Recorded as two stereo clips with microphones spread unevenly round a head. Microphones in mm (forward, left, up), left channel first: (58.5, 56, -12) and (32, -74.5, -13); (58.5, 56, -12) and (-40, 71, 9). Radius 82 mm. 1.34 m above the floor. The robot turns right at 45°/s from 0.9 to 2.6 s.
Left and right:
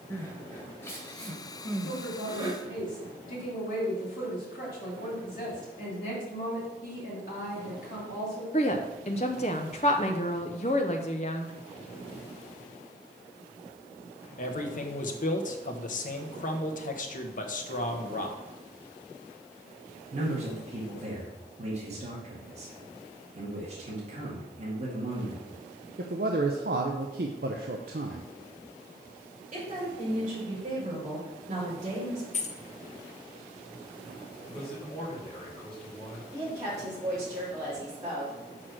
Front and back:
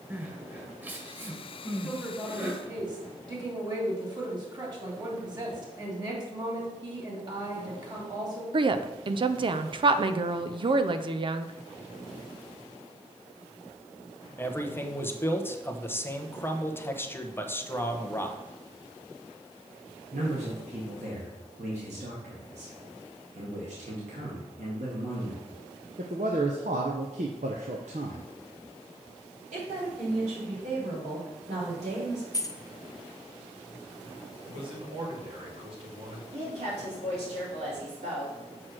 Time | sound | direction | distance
0.1 | crying | 135° left | 1.2 m
1.8 | a woman speaking | 90° left | 3 m
8.5 | a woman speaking | 130° left | 0.6 m
14.4 | a man speaking | 55° left | 1.1 m
20.1 | a man speaking | 155° right | 1.8 m
26.0 | a man speaking | 140° right | 0.5 m
29.5 | a woman speaking | 155° right | 4.5 m
32.3 | keys jangling | 50° left | 0.8 m
34.4 | a man speaking | 140° left | 3 m
36.3 | a woman speaking | 175° right | 3.5 m